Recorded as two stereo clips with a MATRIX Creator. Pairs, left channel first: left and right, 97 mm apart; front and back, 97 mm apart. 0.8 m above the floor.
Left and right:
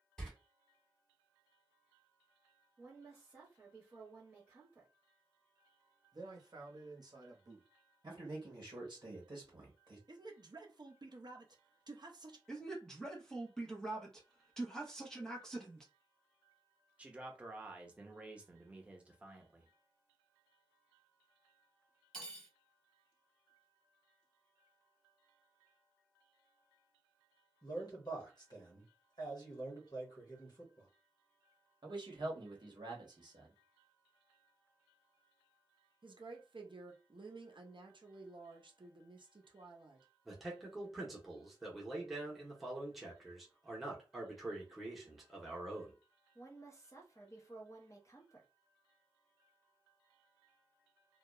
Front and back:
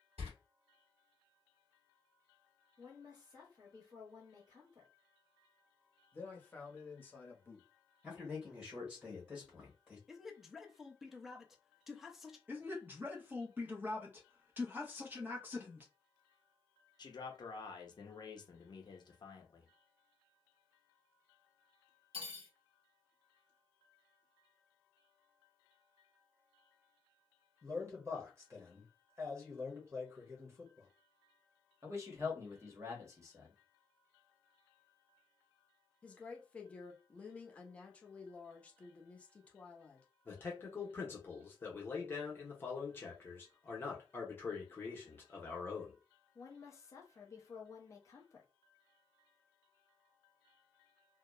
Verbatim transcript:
One must suffer before one may comfort. Then I found it inside a boot. After making a short stay at this point, they... Isn't it dreadful, Peter Rabbit, to have such... Isn't it dreadful, Peter Rabbit, to have such an accident? She dropped her eyes, then raised them to meet his defiantly. Learn to box, then, as you learn to play cricket and football. I wish you'd help me with these rabbits, he said. His great figure looming unnaturally large through the misty twilight. The technical principles that we lay down in the following chapters are not arbitrary creations of our own. One must suffer before one may comfort.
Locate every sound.
0.2 s a door slam: 175° left, 1.2 m
2.8 s a woman speaking: 160° right, 1.3 m
6.1 s a man speaking: 65° right, 0.8 m
8.0 s a man speaking: 100° right, 1.3 m
10.1 s a man speaking: 95° right, 0.5 m
12.5 s a man speaking: 165° left, 0.8 m
17.0 s a man speaking: 20° right, 0.7 m
22.1 s cutlery clinking: 170° left, 1.1 m
27.6 s a man speaking: 120° left, 1.2 m
31.8 s a man speaking: 125° right, 0.9 m
36.0 s a woman speaking: 75° right, 0.6 m
40.2 s a man speaking: 5° right, 0.9 m
46.4 s a woman speaking: 45° left, 0.7 m